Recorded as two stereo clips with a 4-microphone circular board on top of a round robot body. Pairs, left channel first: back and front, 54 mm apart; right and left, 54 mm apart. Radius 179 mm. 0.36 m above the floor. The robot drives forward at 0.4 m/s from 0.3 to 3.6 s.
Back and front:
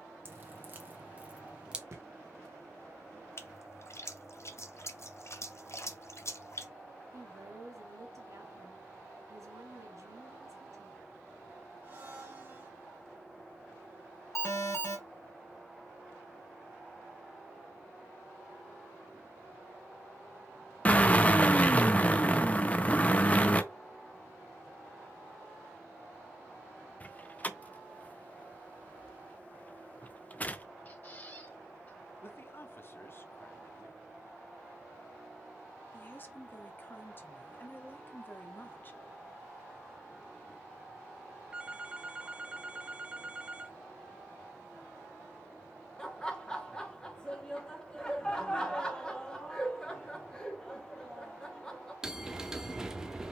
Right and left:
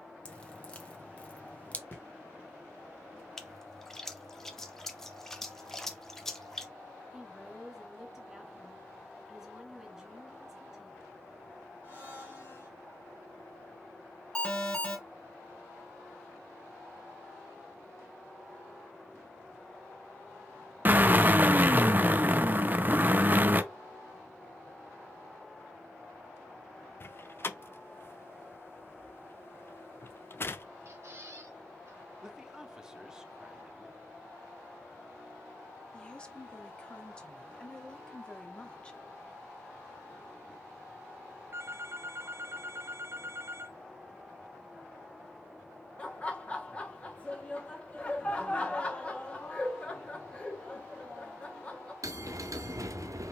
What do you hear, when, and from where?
0.2 s dripping: 30° right, 1.5 m; by 1.8 s 55° right, 1.2 m
1.9 s a thud: 35° right, 0.8 m
3.4 s a splash: 170° right, 0.9 m
7.1 s a woman speaking: 5° left, 2.5 m
11.8 s a blender: 45° right, 3 m
14.3 s an alarm: 160° right, 2.5 m
20.9 s a drill: 130° left, 0.8 m
27.0 s a door slam: 125° right, 0.7 m
30.9 s a squeak: 125° left, 1.5 m
32.2 s a man speaking: 165° left, 1.1 m
35.9 s a woman speaking: 150° right, 1.3 m
41.5 s a phone ringing: 65° left, 0.8 m
46.0 s laughter: 120° right, 1.5 m
52.0 s a bell: 80° left, 0.7 m